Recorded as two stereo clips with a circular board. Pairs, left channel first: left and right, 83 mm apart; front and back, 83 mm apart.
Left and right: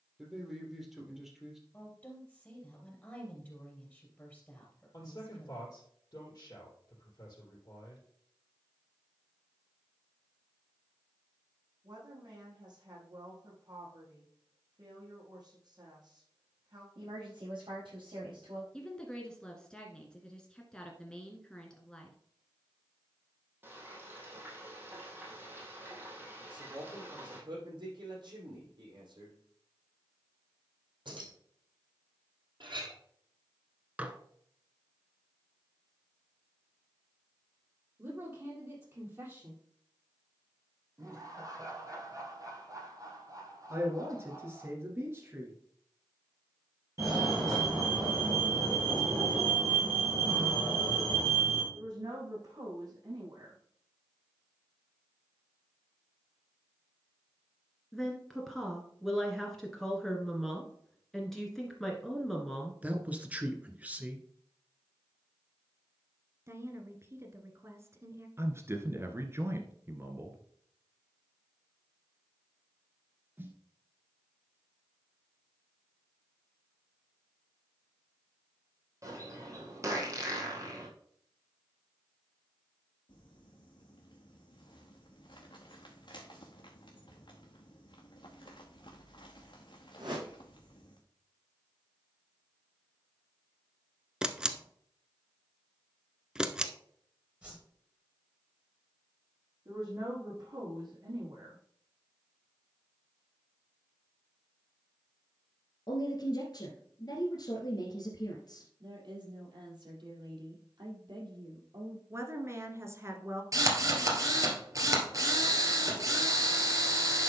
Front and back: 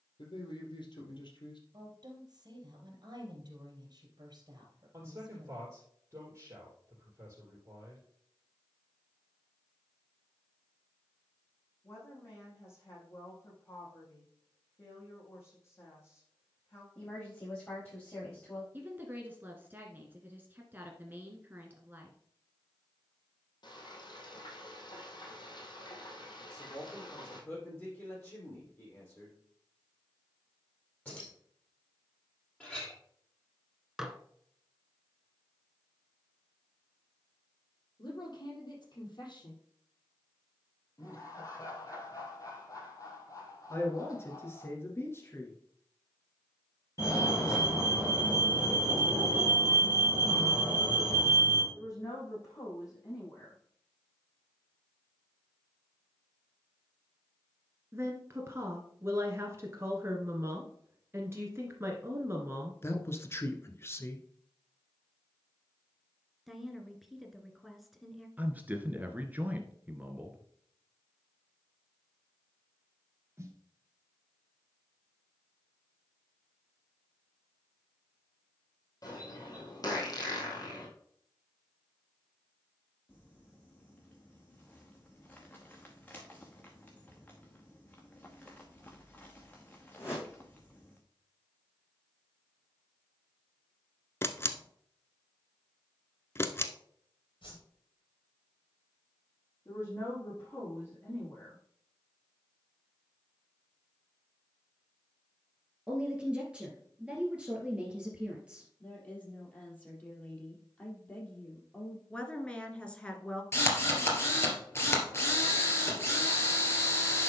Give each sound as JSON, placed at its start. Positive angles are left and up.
{"t": 0.2, "sound": "a man speaking", "azimuth_deg": -5, "distance_m": 2.5}
{"t": 1.7, "sound": "a woman speaking", "azimuth_deg": 160, "distance_m": 3.5}
{"t": 4.9, "sound": "a man speaking", "azimuth_deg": 130, "distance_m": 4.0}
{"t": 11.8, "sound": "a woman speaking", "azimuth_deg": -55, "distance_m": 5.5}
{"t": 16.9, "sound": "a woman speaking", "azimuth_deg": -70, "distance_m": 6.0}
{"t": 18.7, "sound": "a woman speaking", "azimuth_deg": 160, "distance_m": 1.3}
{"t": 23.6, "sound": "frying", "azimuth_deg": -25, "distance_m": 2.5}
{"t": 26.4, "sound": "a man speaking", "azimuth_deg": -65, "distance_m": 5.5}
{"t": 31.1, "sound": "keys jangling", "azimuth_deg": -70, "distance_m": 4.5}
{"t": 32.6, "sound": "a clink", "azimuth_deg": -75, "distance_m": 3.0}
{"t": 34.0, "sound": "dishes clattering", "azimuth_deg": -115, "distance_m": 0.9}
{"t": 38.0, "sound": "a woman speaking", "azimuth_deg": -30, "distance_m": 4.0}
{"t": 41.0, "sound": "laughter", "azimuth_deg": -45, "distance_m": 3.0}
{"t": 43.7, "sound": "a man speaking", "azimuth_deg": -45, "distance_m": 2.0}
{"t": 47.0, "sound": "a fire alarm", "azimuth_deg": -45, "distance_m": 4.5}
{"t": 51.7, "sound": "a woman speaking", "azimuth_deg": -50, "distance_m": 5.5}
{"t": 57.9, "sound": "a woman speaking", "azimuth_deg": 175, "distance_m": 1.4}
{"t": 62.8, "sound": "a man speaking", "azimuth_deg": -35, "distance_m": 1.2}
{"t": 66.5, "sound": "a woman speaking", "azimuth_deg": -95, "distance_m": 1.5}
{"t": 68.4, "sound": "a man speaking", "azimuth_deg": -125, "distance_m": 1.4}
{"t": 73.4, "sound": "a snare drum", "azimuth_deg": -145, "distance_m": 1.2}
{"t": 79.0, "sound": "a bird", "azimuth_deg": -40, "distance_m": 3.0}
{"t": 83.1, "sound": "crumpling", "azimuth_deg": 70, "distance_m": 2.0}
{"t": 90.0, "sound": "a whoosh", "azimuth_deg": -60, "distance_m": 3.5}
{"t": 94.2, "sound": "a camera shutter", "azimuth_deg": -20, "distance_m": 0.8}
{"t": 97.4, "sound": "a whoosh", "azimuth_deg": -15, "distance_m": 3.5}
{"t": 99.7, "sound": "a woman speaking", "azimuth_deg": -60, "distance_m": 5.0}
{"t": 105.9, "sound": "a woman speaking", "azimuth_deg": 105, "distance_m": 1.7}
{"t": 108.8, "sound": "a woman speaking", "azimuth_deg": -70, "distance_m": 4.0}
{"t": 112.1, "sound": "a woman speaking", "azimuth_deg": -70, "distance_m": 1.6}
{"t": 113.5, "sound": "a drill", "azimuth_deg": -55, "distance_m": 2.5}